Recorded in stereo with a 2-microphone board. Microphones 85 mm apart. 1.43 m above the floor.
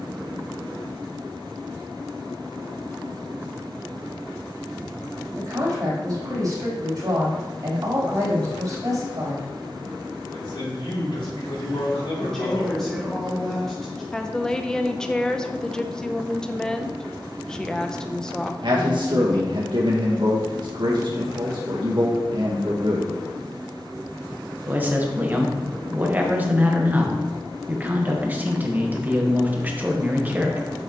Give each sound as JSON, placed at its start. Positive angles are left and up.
{"t": 5.4, "sound": "a woman speaking", "side_deg": -45, "distance_m": 3.5}
{"t": 10.3, "sound": "a man speaking", "side_deg": 75, "distance_m": 3.5}
{"t": 12.2, "sound": "a woman speaking", "side_deg": 5, "distance_m": 1.3}
{"t": 14.1, "sound": "a woman speaking", "side_deg": 10, "distance_m": 0.6}
{"t": 18.6, "sound": "a man speaking", "side_deg": -65, "distance_m": 1.9}
{"t": 24.7, "sound": "a man speaking", "side_deg": -20, "distance_m": 1.3}